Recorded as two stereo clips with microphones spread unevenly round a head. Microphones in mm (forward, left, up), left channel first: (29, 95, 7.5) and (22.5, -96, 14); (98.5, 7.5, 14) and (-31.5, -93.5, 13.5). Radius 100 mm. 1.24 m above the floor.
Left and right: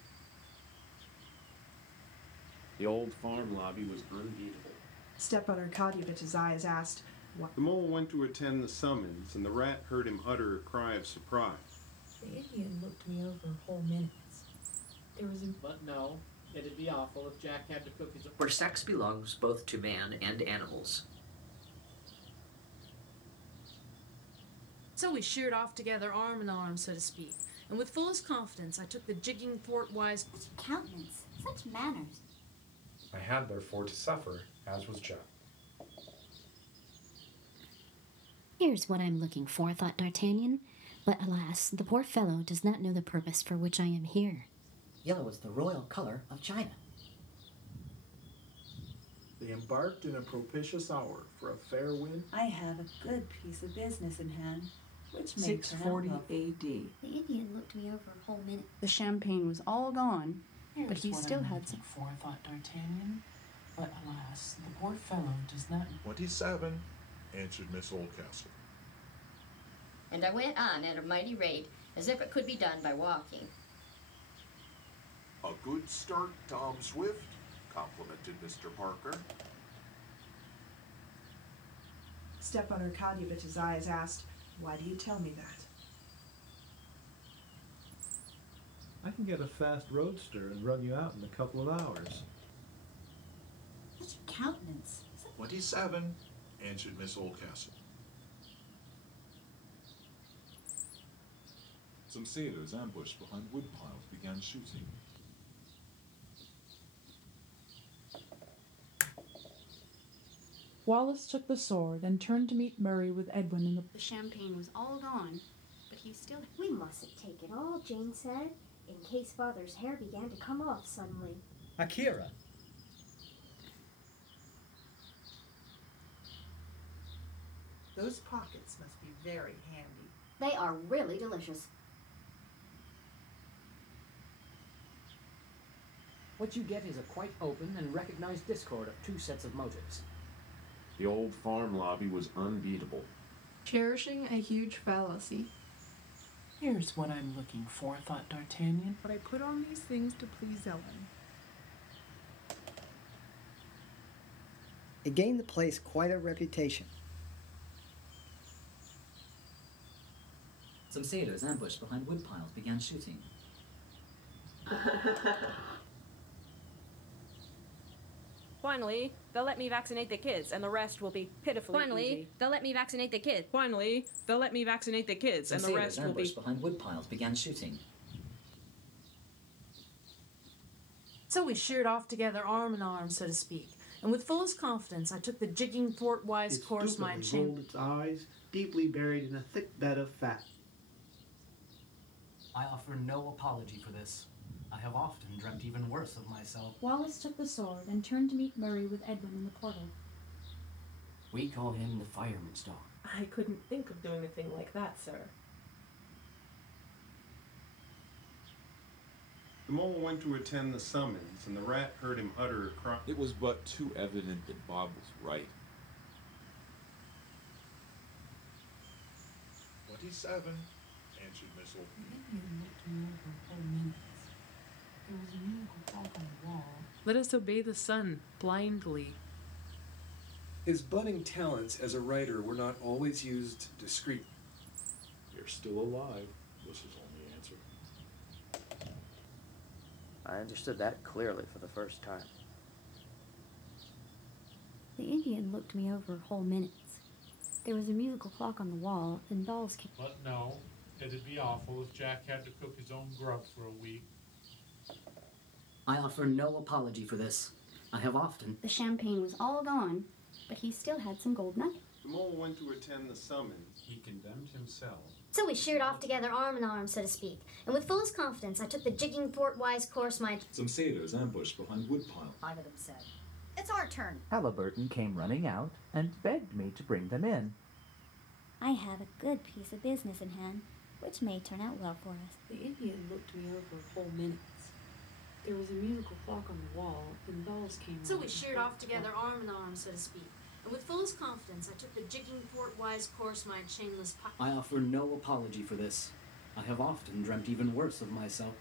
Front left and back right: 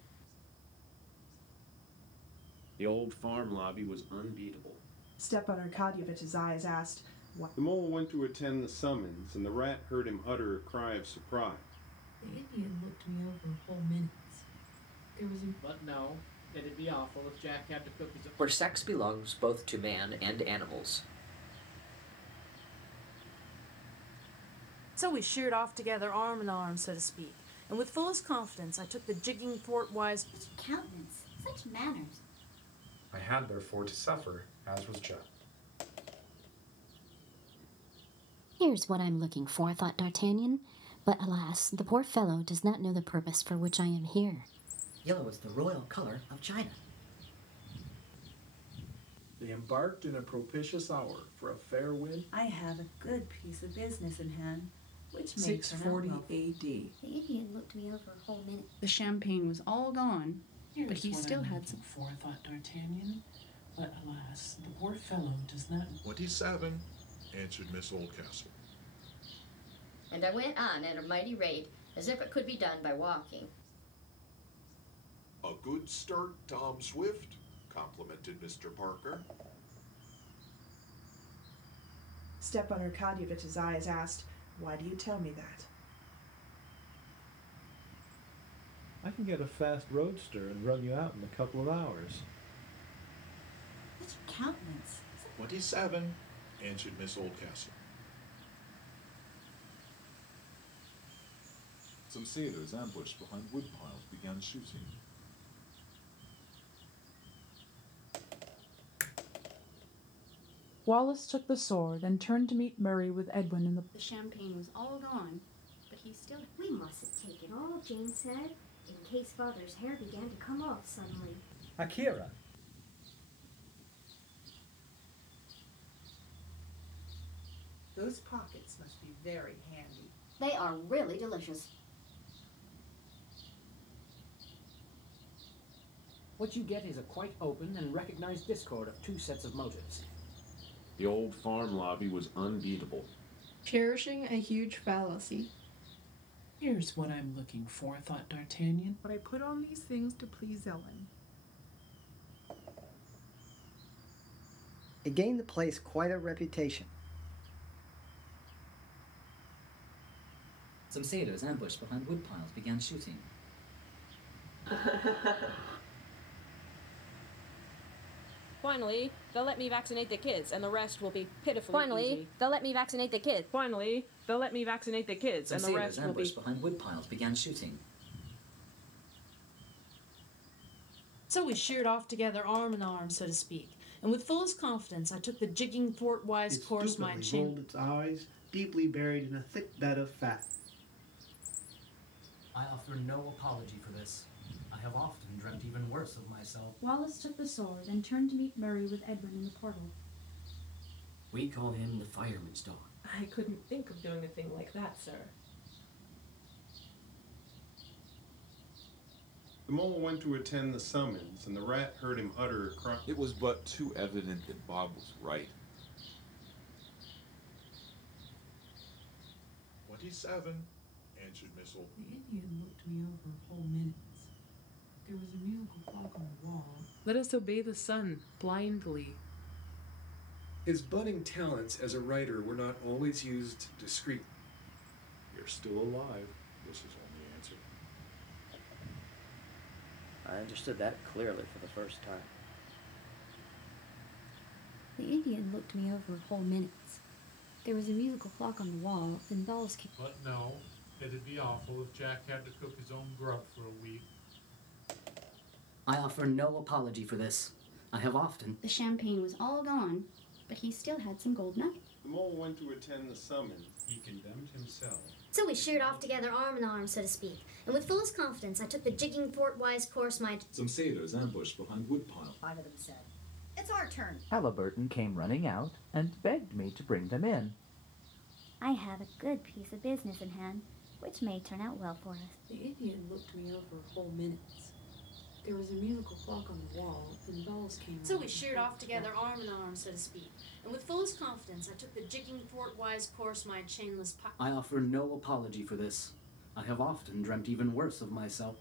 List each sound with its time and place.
2.8 s a man speaking: 155° left, 0.5 m; by 4.8 s 120° right, 2.5 m
5.2 s a woman speaking: 65° left, 0.9 m
7.6 s a man speaking: 90° left, 0.8 m
12.2 s a woman speaking: 35° left, 4 m
15.6 s a man speaking: 35° left, 3 m
18.4 s a man speaking: 80° right, 1.8 m
25.0 s a woman speaking: 70° right, 0.9 m
30.3 s a woman speaking: 10° left, 3.5 m
33.1 s a man speaking: 150° right, 2.5 m
38.6 s a woman speaking: 100° right, 0.5 m
45.0 s a man speaking: 160° right, 1.9 m
49.4 s a man speaking: 145° right, 2.5 m
52.3 s a woman speaking: 30° left, 2.5 m
55.4 s a woman speaking: 175° right, 1.5 m
57.0 s a woman speaking: 65° left, 1.9 m
58.8 s a woman speaking: 10° left, 1.0 m
60.8 s a woman speaking: 20° left, 4 m
66.0 s a man speaking: 170° right, 1.3 m
70.1 s a woman speaking: 65° left, 1.9 m
75.4 s a man speaking: 10° left, 2.5 m
82.4 s a woman speaking: 95° right, 1.6 m
89.0 s a man speaking: 110° right, 0.8 m
94.0 s a woman speaking: 55° left, 3 m
95.4 s a man speaking: 100° right, 3 m
102.1 s a man speaking: 25° right, 1.5 m
109.0 s a crack: 80° left, 0.5 m
110.9 s a woman speaking: 30° right, 0.6 m
113.9 s a woman speaking: 70° left, 1.3 m
116.6 s a woman speaking: 30° left, 2.0 m
121.8 s a man speaking: 140° left, 0.9 m
128.0 s a woman speaking: 55° left, 2 m
130.4 s a woman speaking: 15° right, 1.7 m
136.4 s a man speaking: 15° right, 1.1 m
141.0 s a man speaking: 20° right, 1.4 m
143.7 s a woman speaking: 110° right, 1.4 m
146.6 s a woman speaking: 5° left, 1.6 m
149.0 s a woman speaking: 55° left, 0.7 m
155.1 s a man speaking: 135° left, 0.6 m
160.9 s a man speaking: 115° right, 2 m
164.7 s laughter: 120° right, 3 m
168.6 s a woman speaking: 10° right, 0.7 m
171.7 s a woman speaking: 85° right, 0.6 m
173.5 s a woman speaking: 120° left, 0.6 m
175.5 s a man speaking: 155° right, 2 m
181.3 s a woman speaking: 15° right, 1.1 m
186.5 s a man speaking: 125° right, 2.5 m
192.5 s a man speaking: 45° left, 4 m
196.8 s a woman speaking: 25° left, 1.4 m
201.3 s a man speaking: 150° right, 3 m
203.0 s a woman speaking: 10° left, 2 m
209.7 s a man speaking: 125° right, 3 m
213.1 s a man speaking: 125° right, 0.6 m
219.9 s a man speaking: 35° left, 3 m
222.0 s a woman speaking: 35° left, 4 m
227.1 s a woman speaking: 70° left, 0.7 m
230.7 s a man speaking: 35° left, 2.5 m
235.3 s a man speaking: 150° right, 1.8 m
240.2 s a man speaking: 165° left, 0.7 m
245.0 s a woman speaking: 10° left, 0.7 m
250.0 s a man speaking: 40° left, 4 m
255.9 s a man speaking: 125° right, 1.1 m
258.6 s a woman speaking: 10° left, 1.7 m
262.0 s a man speaking: 35° left, 3 m
263.9 s a man speaking: 25° left, 4 m
265.3 s a woman speaking: 175° left, 1.1 m
270.5 s a man speaking: 55° left, 3.5 m
272.4 s a woman speaking: 5° right, 1.7 m
274.3 s a man speaking: 20° right, 0.7 m
278.6 s a woman speaking: 140° left, 0.7 m
282.5 s a woman speaking: 35° left, 3 m
288.0 s a woman speaking: 100° right, 2.5 m
294.4 s a man speaking: 35° left, 1.3 m